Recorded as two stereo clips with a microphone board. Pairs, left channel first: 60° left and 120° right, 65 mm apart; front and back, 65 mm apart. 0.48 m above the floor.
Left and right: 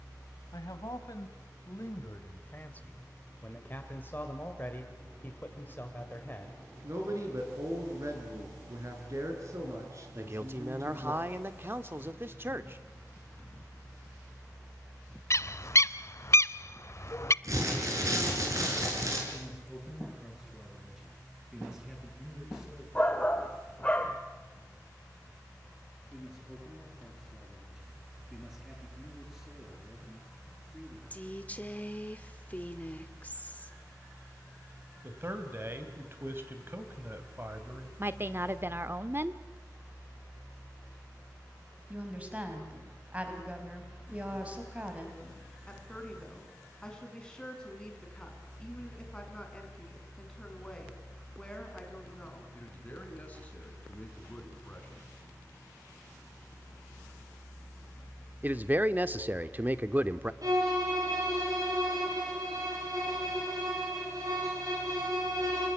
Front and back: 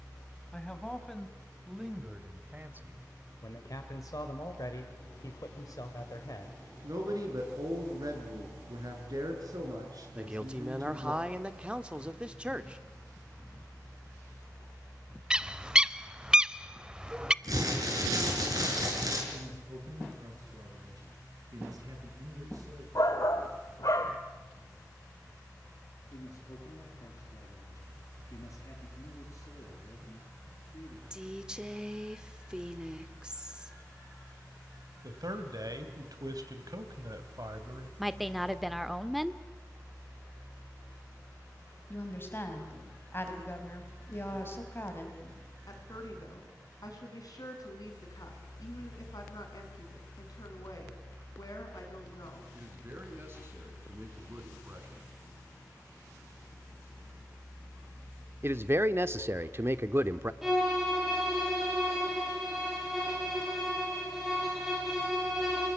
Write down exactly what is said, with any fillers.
I have often lingered in fancy. When the captain saw them already, he put himself at their head. Nobody but old Redwood would have dared so much. The guilty men are high in the councils of this church. D J Phoenix. The third day, he twisted coconut fiber. Might they not have been our own men? You understand, added the governor, we are so crowded. At thirty, though, I shall be sure to leave the cup, even if I've not emptied it, and turn away. Where, I don't know. It is very necessary to make a good impression. It is very necessary to make a good impression.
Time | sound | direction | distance
0.5 | a man speaking | 75° left | 3 m
3.4 | a man speaking | 5° left | 1.9 m
6.8 | a man speaking | 160° right | 5.5 m
10.2 | a man speaking | 120° right | 1.3 m
15.3 | a bird | 105° left | 0.5 m
17.4 | crumpling | 155° right | 7 m
19.3 | a man speaking | 160° left | 8 m
22.9 | a shout | 5° right | 1.3 m
26.1 | a man speaking | 35° right | 8 m
31.1 | a woman speaking | 110° left | 1.5 m
35.0 | a man speaking | 175° right | 3 m
38.0 | a woman speaking | 90° right | 1.0 m
41.9 | a woman speaking | 55° right | 3.5 m
45.7 | a woman speaking | 20° right | 5 m
52.5 | a man speaking | 125° left | 4.5 m
58.4 | a man speaking | 165° right | 0.9 m
60.4 | a violin | 95° right | 9 m